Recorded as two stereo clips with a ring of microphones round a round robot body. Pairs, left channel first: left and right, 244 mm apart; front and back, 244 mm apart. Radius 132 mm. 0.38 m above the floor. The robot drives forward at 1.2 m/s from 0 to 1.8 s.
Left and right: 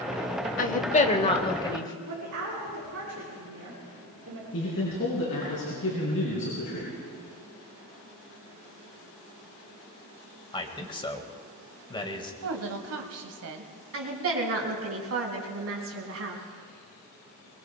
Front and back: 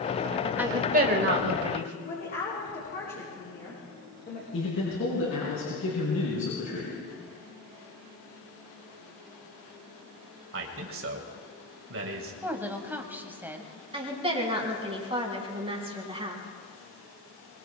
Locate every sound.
0.6 s a woman speaking: 100° left, 1.0 m; by 2.0 s 160° left, 1.8 m
2.1 s a woman speaking: 50° right, 5 m
4.5 s a man speaking: 45° left, 3.5 m
10.5 s a man speaking: 155° left, 2 m
12.4 s a woman speaking: 100° right, 1.8 m
13.9 s a woman speaking: 115° right, 3.5 m